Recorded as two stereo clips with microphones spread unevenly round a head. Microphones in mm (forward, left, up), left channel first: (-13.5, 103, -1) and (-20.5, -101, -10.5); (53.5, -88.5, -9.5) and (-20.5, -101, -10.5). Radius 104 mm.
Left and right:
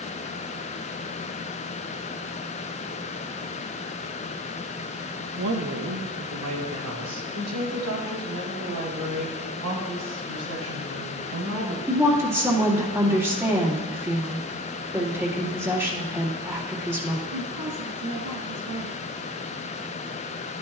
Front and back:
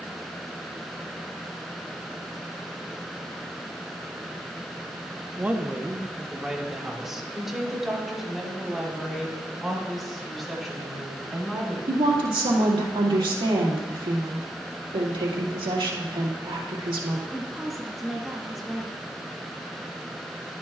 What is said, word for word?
One wing, to the right of the house, contained the doctor's medical library, office, reception room, and library. He wanted someone to understand the feeling that had taken possession of him after his mother. I'm positive to know that as well.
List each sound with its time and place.
5.4 s a woman speaking: 105° right, 0.8 m; by 11.8 s 80° right, 6 m
11.9 s a woman speaking: 170° right, 1.9 m
17.3 s a woman speaking: 80° right, 1.4 m